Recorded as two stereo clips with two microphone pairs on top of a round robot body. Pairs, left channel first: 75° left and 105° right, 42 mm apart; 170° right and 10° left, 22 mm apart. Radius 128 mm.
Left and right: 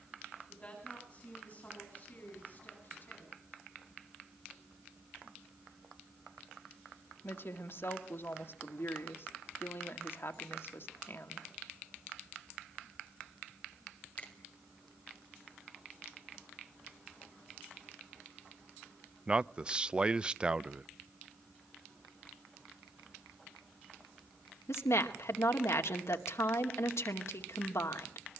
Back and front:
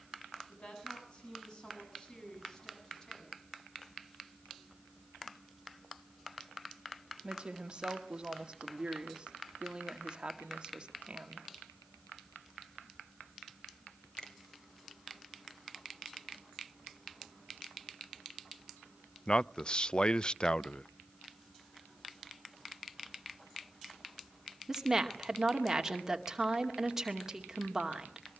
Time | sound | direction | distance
0.5 | a woman speaking | 140° left | 8 m
7.2 | a woman speaking | 60° left | 2.0 m
14.2 | a finger snap | 135° left | 3 m
19.3 | a man speaking | 170° right | 0.5 m
24.7 | a woman speaking | 80° left | 2.5 m